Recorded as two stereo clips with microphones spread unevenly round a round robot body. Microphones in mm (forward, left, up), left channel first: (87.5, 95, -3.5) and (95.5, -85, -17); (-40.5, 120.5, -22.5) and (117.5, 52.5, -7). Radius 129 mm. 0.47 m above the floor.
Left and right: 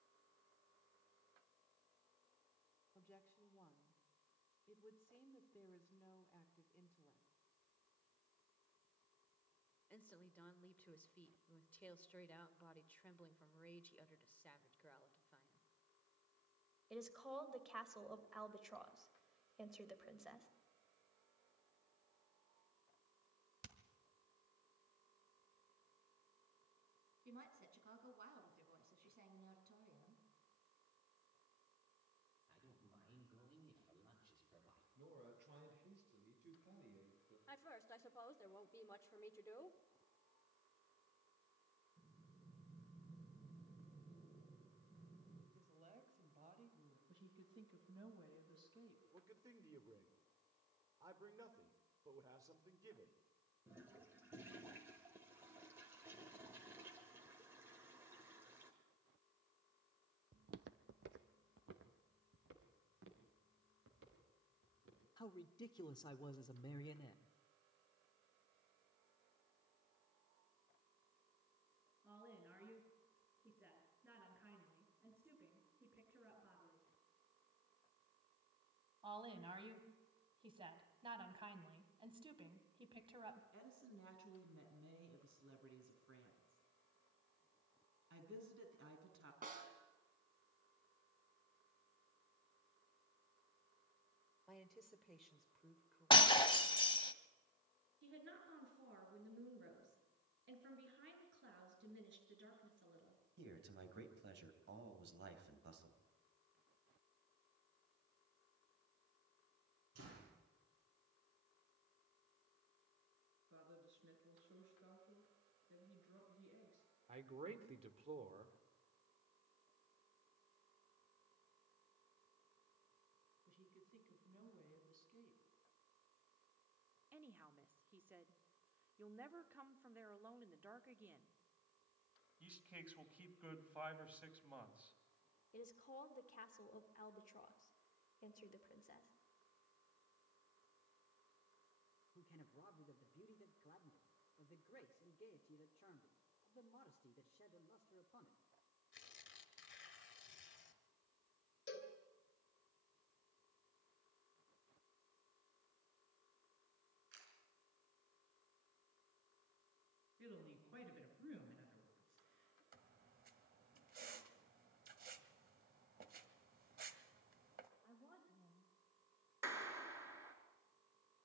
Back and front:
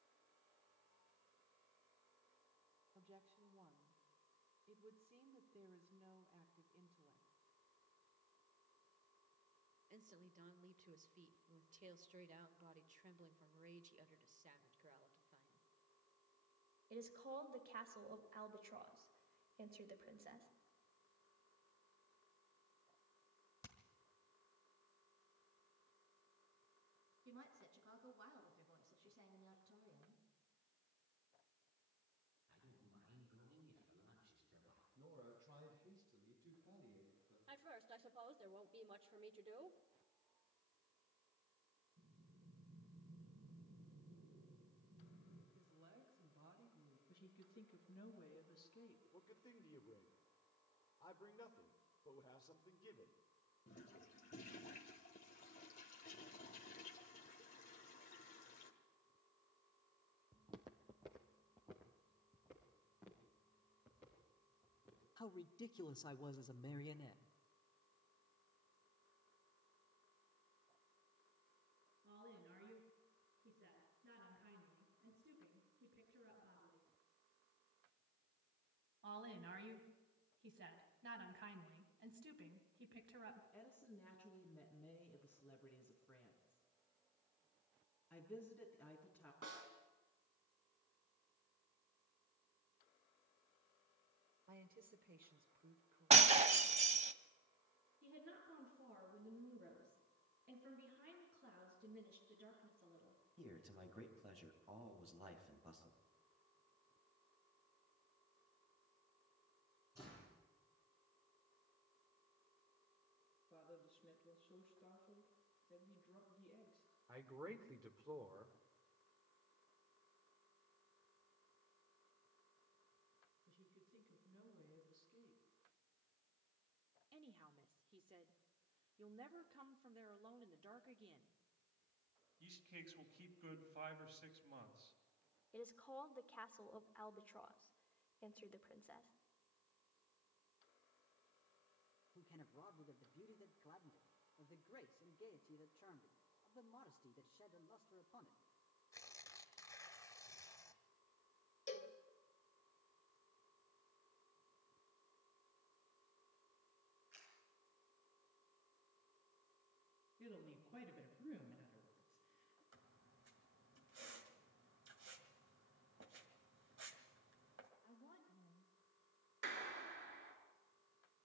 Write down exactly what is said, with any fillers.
Objection one. It would seem that there is no active intellect. Instantly, Don leaped to his feet, and with tail straight out and body trembling from rage, he uttered a savage growl of defiance. It is called the Castle of Albatross, answered the princess. You might set Chicago wild with your voice if she sang in the auditorium. I don't mind going if lunch is provided. Nora tried hastily to palliate the... At first, I suppose there won't be much for me to do. His legs and body grew, but he could think of no way of escape. What good thing do you bring? I bring nothing, but would have something given. How ridiculous I was as a marionette. All in, are you? He said, not unkindly, and stooping, he picked her up bodily. All in, are you? He said, not unkindly, and stooping, he picked her up. Edison naturally met many of the celebrities of France. I visited the Eiffel Tower. My anticipations proved correct. He had not gone far when the moon rose, and from behind the clouds diminished the darkness a little. Here, to my great pleasure, all was life and bustle. Father de Smet was so startled that he dropped the eggs. I greatly deplore. But he could think of no way of escape. Anyhow, miss, he said, you'll never come from there alone in the dark again. Yeast cakes will keep good five or six months. It is called the Castle of Albatross, answered the princess. Who can have robbed you of the beauty that gladdened it, of the grace and gaiety that charmed it, of the modesty that shed a luster upon it? It'll leave quite a bit of room, in other words. I want him.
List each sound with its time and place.
3.0 s a woman speaking: 15° left, 1.6 m
9.9 s a woman speaking: 10° left, 1.6 m
16.9 s a woman speaking: straight ahead, 2.5 m
23.6 s hammering: 135° right, 1.1 m
27.2 s a woman speaking: 60° right, 4.5 m
32.5 s a man speaking: 20° right, 8.5 m
35.0 s a man speaking: 65° right, 8 m
37.5 s a woman speaking: 20° left, 1.4 m
42.0 s breathing: 25° right, 3 m
45.5 s a woman speaking: 45° right, 3 m
47.1 s a woman speaking: 155° right, 3 m
49.1 s a man speaking: 150° right, 1.7 m
53.7 s a toilet flushing: 165° right, 1.4 m
60.3 s footsteps: 65° right, 0.6 m; by 65.0 s 105° right, 6 m
65.2 s a man speaking: 145° left, 0.8 m
72.0 s a woman speaking: 10° right, 9 m
79.0 s a woman speaking: 30° right, 3.5 m
83.5 s a woman speaking: 120° right, 4.5 m
89.4 s a snare drum: 50° right, 4 m
94.5 s a woman speaking: straight ahead, 1.3 m
96.1 s breaking glass: 30° left, 1.3 m
98.0 s a woman speaking: 80° right, 7 m
103.4 s a man speaking: 90° right, 3 m
110.0 s a door slam: 100° right, 9 m
113.5 s a woman speaking: 110° right, 7 m
117.1 s a man speaking: 95° right, 1.5 m
123.5 s a woman speaking: 50° right, 4.5 m
127.1 s a woman speaking: 35° right, 1.0 m
132.4 s a man speaking: 5° right, 3 m
135.5 s a woman speaking: 85° left, 1.4 m
142.2 s a man speaking: 135° left, 1.0 m
148.9 s tearing paper: 85° left, 1.6 m
151.7 s a cowbell: 130° left, 2.5 m
157.1 s a camera shutter: 105° right, 4 m
160.2 s a woman speaking: 95° right, 7.5 m
162.7 s a squeak: 60° right, 1.8 m
167.8 s a woman speaking: 165° right, 2 m
169.4 s a clap: 10° right, 4.5 m